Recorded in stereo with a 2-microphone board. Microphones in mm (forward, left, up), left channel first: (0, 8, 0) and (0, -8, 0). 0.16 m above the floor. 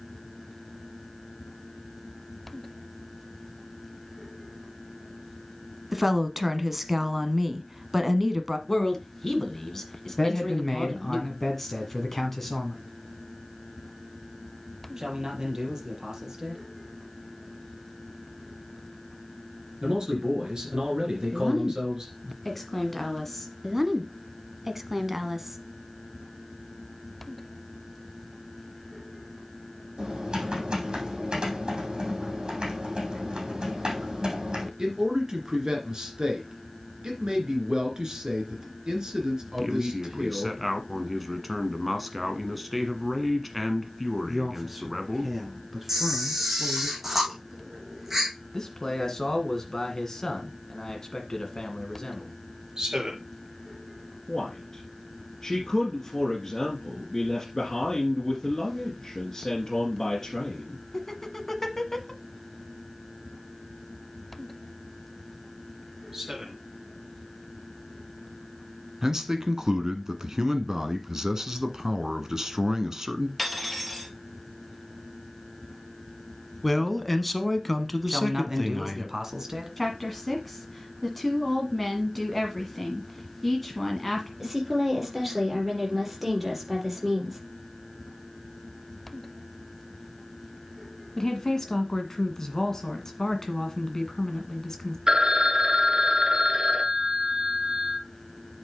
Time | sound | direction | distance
5.9 | a woman speaking | 10° right (ahead or behind) | 1.1 m
8.7 | a man speaking | 25° left (ahead or behind) | 1.8 m
10.2 | a man speaking | 15° left (ahead or behind) | 1.7 m
15.0 | a man speaking | 40° right (ahead or behind) | 4.5 m
19.8 | a man speaking | 50° right (ahead or behind) | 2.5 m
21.3 | a woman speaking | 15° left (ahead or behind) | 1.7 m
23.6 | a woman speaking | 15° right (ahead or behind) | 1.1 m
30.0 | typing on a keyboard | 65° right (ahead or behind) | 4 m
34.8 | a man speaking | 50° right (ahead or behind) | 2.5 m
39.6 | a man speaking | centre (ahead or behind) | 1.2 m
44.3 | a man speaking | 15° right (ahead or behind) | 1.6 m
45.9 | a camera shutter | 20° right (ahead or behind) | 3.5 m
48.5 | a man speaking | 30° left (ahead or behind) | 1.6 m
52.8 | a man speaking | 50° right (ahead or behind) | 3.5 m
54.3 | a man speaking | 20° left (ahead or behind) | 1.8 m
60.9 | laughter | 20° left (ahead or behind) | 1.0 m
66.1 | a man speaking | 20° right (ahead or behind) | 2.5 m
69.0 | a man speaking | 35° right (ahead or behind) | 1.3 m
73.4 | cutlery clinking | centre (ahead or behind) | 2.5 m
76.6 | a man speaking | 5° left (ahead or behind) | 1.1 m
78.1 | a man speaking | 25° right (ahead or behind) | 1.8 m
79.8 | a woman speaking | 5° left (ahead or behind) | 1.5 m
84.4 | a woman speaking | 10° right (ahead or behind) | 4.5 m
91.2 | a woman speaking | 35° left (ahead or behind) | 1.7 m
95.1 | a phone ringing | 50° right (ahead or behind) | 1.5 m